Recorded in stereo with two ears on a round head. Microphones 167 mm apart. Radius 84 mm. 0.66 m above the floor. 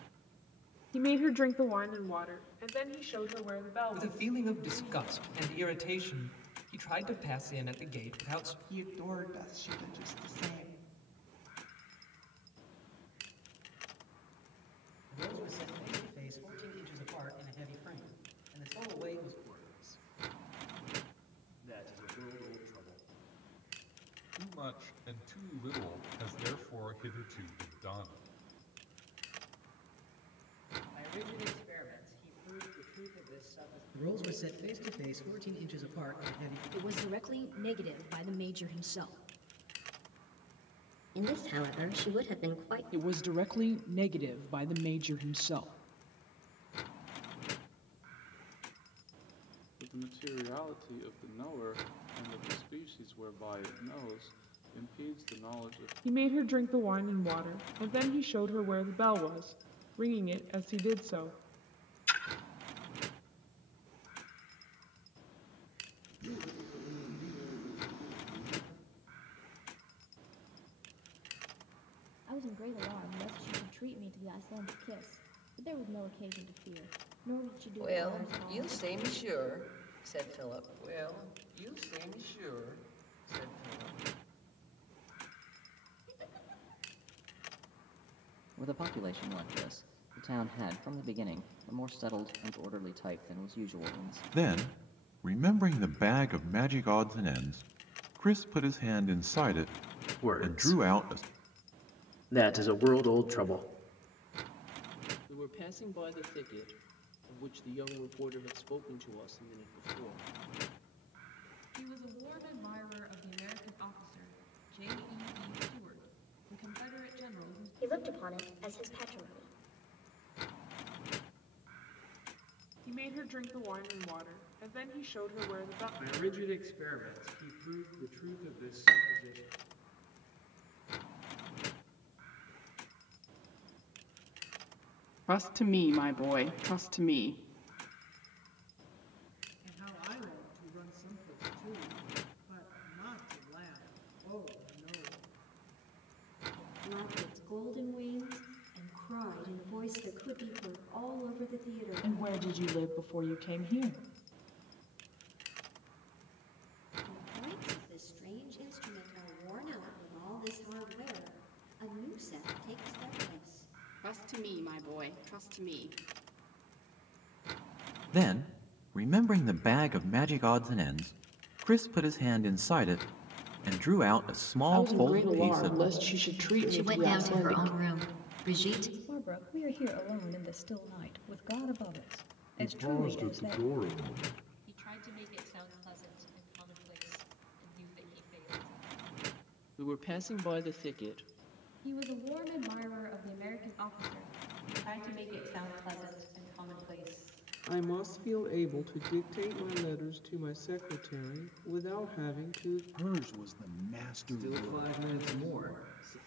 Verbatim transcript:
He made her drink the wine and water, and then he showed her where the bell was. With a feeling of disgust and irritation, he tried to pass in at the gate without... He adored Bathsheba just the same. The doors were set face to face, fourteen inches apart in a heavy frame, and the total weight was... Words. That is a world old trouble. Too much and too little has therefore hitherto been done. By repeated experiments, he proved the truth of this supposition. The rolls were set face to face, fourteen inches apart in a heavy frame. It was directly negative by the Major himself. In this, however, she would have been quite... It was directly negative by the Major himself. But the materiality of the knower and of the species whereby it knows impedes the knowledge of... He made her drink the wine and water, and then he showed her where the bell was, ringing it as he did so. I was in great alarm lest she should treat me to the Icelandic kiss, but there was no occasion to fear, nor did she do... Well, you say monsieur, said Philip. Well, you say monsieur, said Philip. With a population like this, the town had, from the beginning, a more settled and orderly type than was usual in this. Then, remembering the bag of magic odds and ends, Chris put his hand inside it Words. and drew out a... That is a world-old trouble. We were passing by the thicket, of which the young reporter had spoken to us a minute before. He was a warm admirer of the American officer, J E B Stuart, the Confederate general who... He looked upon it as his patrimony. He made her drink the wine and water, and then he showed her where the bell... By rigid experiments, he proved the truth of this supposition. Trust to me, my boy, trust to me. And how I long to run someplace too, but not to laugh. Oh, no. It flapped its golden wings and cried in a voice that could be heard all over the theater. And where did you live before you came here? When the points of this strange instrument are worn out with all this hard wear, a new set takes their place. Trust to me, my boy, trust to me. Then, remembering the bag of magic odds and ends, Chris put his hand inside it and drew out a small folded piece of... lest she should treat me. She went down to her own room. Brigitte? Barbara, we are here alone in this still night, with God above us. As truly as that... door a moment. He tried to make it sound pleasant and commonplace, and knew that he failed. We were passing by the thicket. He was a warm admirer of the American officer. He tried to make it sound pleasant and commonplace. I must feel able to dictate my letters to my secretary without having to... Hers was the master... Still five minutes more, said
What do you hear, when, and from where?
0.9 s a woman speaking: 5° left (ahead or behind), 0.6 m
3.9 s a man speaking: 15° left (ahead or behind), 2.0 m
8.7 s a woman speaking: 25° right (ahead or behind), 3.5 m
15.1 s a man speaking: 10° right (ahead or behind), 5 m
19.4 s a man speaking: 20° right (ahead or behind), 5 m
24.4 s a man speaking: 20° left (ahead or behind), 1.3 m
30.9 s a man speaking: 35° right (ahead or behind), 4.5 m
33.9 s a man speaking: 75° right (ahead or behind), 7 m
36.7 s a woman speaking: 70° right (ahead or behind), 1.8 m
41.1 s a woman speaking: 60° right (ahead or behind), 1.6 m
42.9 s a woman speaking: 25° right (ahead or behind), 0.8 m
49.8 s a man speaking: 25° left (ahead or behind), 0.9 m
56.0 s a woman speaking: 30° right (ahead or behind), 0.6 m
62.1 s a splash: 10° left (ahead or behind), 1.4 m
66.1 s a zipper: 40° right (ahead or behind), 9.5 m
72.3 s a woman speaking: 30° right (ahead or behind), 1.0 m
77.8 s a woman speaking: centre (ahead or behind), 2.5 m
80.8 s a woman speaking: 10° right (ahead or behind), 3 m
86.1 s a giggle: 85° right, 3.5 m
88.6 s a man speaking: 25° right (ahead or behind), 0.7 m
94.3 s a man speaking: 15° right (ahead or behind), 0.5 m
100.2 s a man speaking: 15° left (ahead or behind), 1.1 m
105.3 s a woman speaking: 30° left (ahead or behind), 0.9 m
111.8 s a woman speaking: 60° right (ahead or behind), 4 m
117.8 s a woman speaking: centre (ahead or behind), 3 m
122.9 s a woman speaking: 10° left (ahead or behind), 1.4 m
126.0 s a man speaking: 50° right (ahead or behind), 5 m
128.9 s a piano: 60° right (ahead or behind), 0.6 m
135.3 s a woman speaking: 15° left (ahead or behind), 0.7 m
139.6 s a woman speaking: 40° right (ahead or behind), 6 m
146.6 s a woman speaking: 30° right (ahead or behind), 7 m
152.0 s a woman speaking: 30° left (ahead or behind), 1.3 m
157.1 s a woman speaking: 35° right (ahead or behind), 9.5 m
164.0 s a woman speaking: 45° right (ahead or behind), 1.8 m
168.1 s a man speaking: 15° right (ahead or behind), 0.5 m
174.7 s a woman speaking: 35° right (ahead or behind), 2 m
176.7 s a woman speaking: 70° right (ahead or behind), 5.5 m
179.1 s a woman speaking: 35° left (ahead or behind), 1.0 m
182.6 s a man speaking: 15° left (ahead or behind), 2.0 m
184.7 s a woman speaking: 30° right (ahead or behind), 4.5 m
189.8 s a woman speaking: centre (ahead or behind), 0.5 m
191.8 s a woman speaking: 60° right (ahead or behind), 3.5 m
194.7 s a woman speaking: 10° right (ahead or behind), 4.5 m
197.7 s a woman speaking: 20° left (ahead or behind), 1.8 m
202.9 s a man speaking: 5° left (ahead or behind), 0.7 m
204.3 s a man speaking: 65° right (ahead or behind), 4 m